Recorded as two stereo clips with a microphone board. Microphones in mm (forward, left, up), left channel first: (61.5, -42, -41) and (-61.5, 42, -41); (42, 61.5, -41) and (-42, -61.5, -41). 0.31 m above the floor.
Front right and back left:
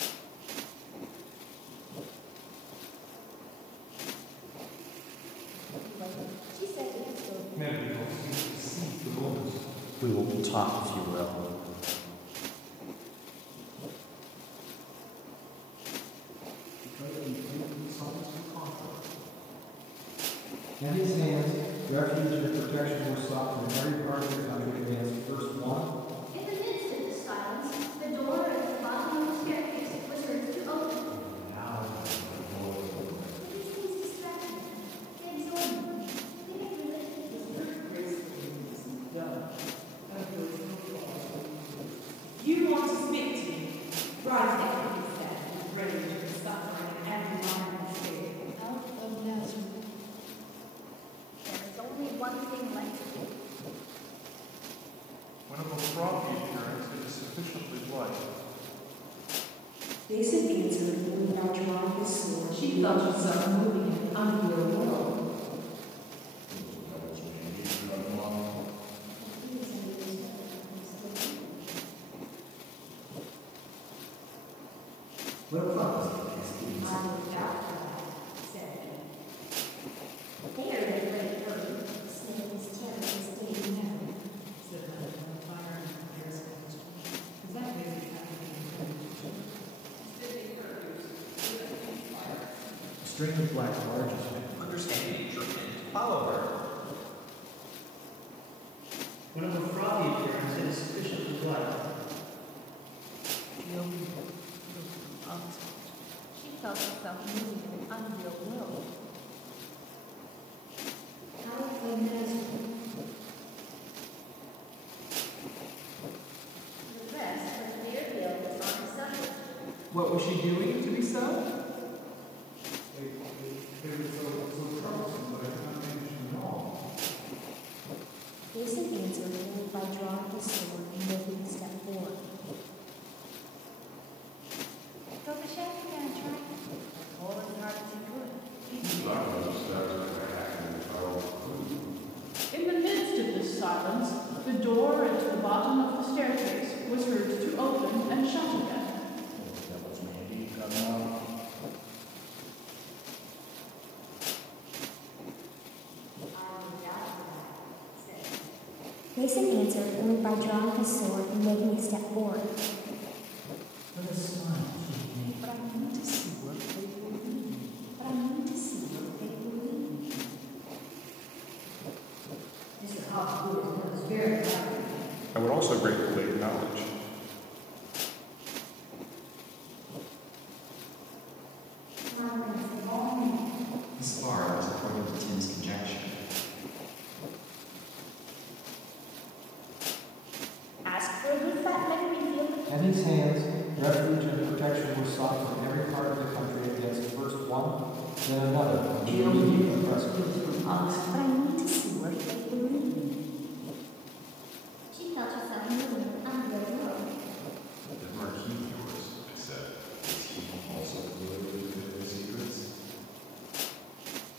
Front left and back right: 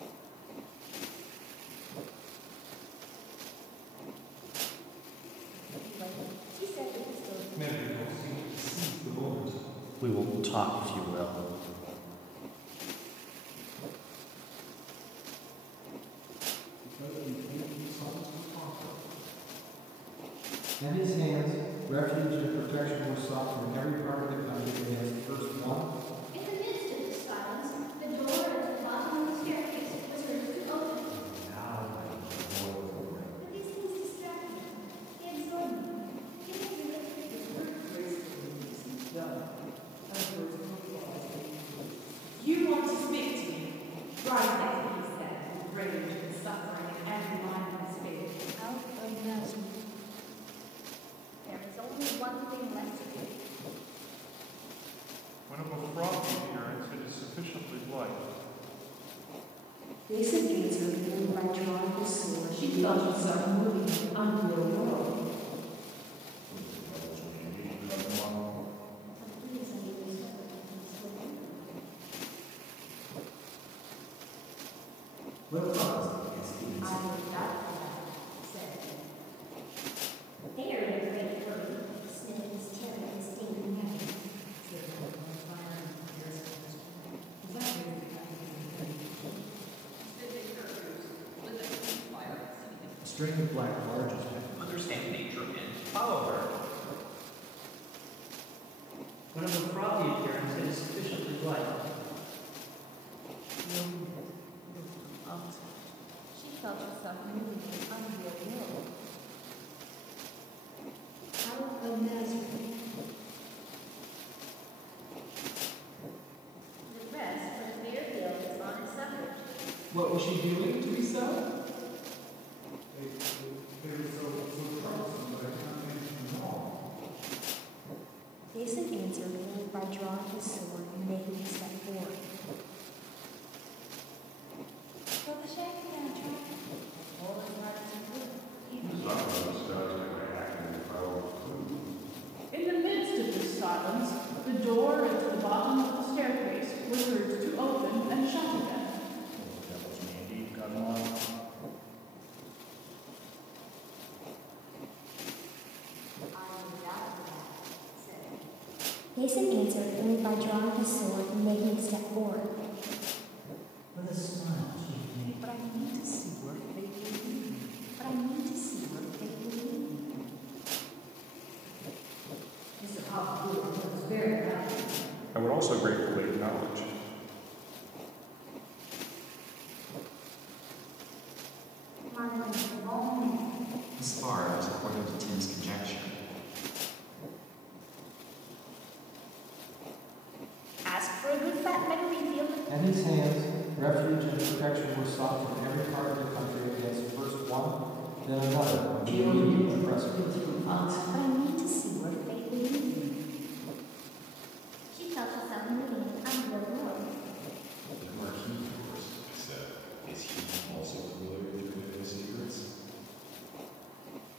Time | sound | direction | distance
5.8 | a woman speaking | 110° left | 1.0 m
7.6 | a man speaking | 35° left | 2 m
10.0 | a man speaking | 15° right | 1.0 m
16.8 | a man speaking | 75° left | 1.7 m
20.8 | a man speaking | 5° left | 3.5 m
26.3 | a woman speaking | 40° left | 3.5 m
31.1 | a man speaking | 170° left | 2 m
33.4 | a woman speaking | 80° left | 3.5 m
37.2 | a woman speaking | 100° left | 4 m
42.2 | a woman speaking | 105° left | 3.5 m
48.6 | a woman speaking | 30° right | 1.2 m
51.5 | a woman speaking | 80° right | 1.1 m
55.5 | a man speaking | 175° left | 1.2 m
60.1 | a woman speaking | 140° left | 3 m
62.5 | a woman speaking | 15° left | 2.5 m
66.5 | a man speaking | 100° left | 2 m
69.2 | a woman speaking | 135° left | 3 m
75.5 | a man speaking | 100° left | 3 m
76.8 | a woman speaking | 125° left | 3 m
80.6 | a woman speaking | 80° left | 2 m
83.7 | a woman speaking | 10° left | 2.5 m
90.0 | a man speaking | 155° left | 2.5 m
93.0 | a man speaking | 70° right | 1.6 m
94.5 | a man speaking | 15° right | 1.5 m
99.3 | a man speaking | 140° left | 4 m
103.6 | a woman speaking | 65° left | 0.9 m
106.3 | a woman speaking | 105° right | 1.1 m
111.4 | a woman speaking | 145° left | 3.5 m
116.9 | a woman speaking | 5° right | 1.2 m
119.9 | a woman speaking | 100° right | 2.0 m
122.9 | a man speaking | 40° left | 3.5 m
128.5 | a woman speaking | 45° right | 1.0 m
135.2 | a woman speaking | 70° left | 1.3 m
138.8 | a man speaking | 105° left | 2 m
142.5 | a woman speaking | 70° right | 1.2 m
149.4 | a man speaking | 140° left | 1.4 m
156.3 | a woman speaking | 60° right | 2 m
159.2 | a woman speaking | 90° right | 1.3 m
163.9 | a man speaking | 20° left | 1.4 m
165.4 | a woman speaking | 115° left | 1.0 m
168.0 | a woman speaking | 150° left | 1.7 m
172.8 | a woman speaking | 125° left | 4 m
175.3 | a man speaking | 90° right | 1.0 m
182.1 | a woman speaking | 155° left | 2.5 m
184.0 | a man speaking | 35° right | 2.5 m
190.8 | a woman speaking | 40° right | 1.2 m
192.7 | a man speaking | 175° right | 1.9 m
199.1 | a woman speaking | 65° left | 2.0 m
201.1 | a woman speaking | 80° left | 1.3 m
204.9 | a woman speaking | 155° left | 1.5 m
208.0 | a man speaking | 40° left | 2.5 m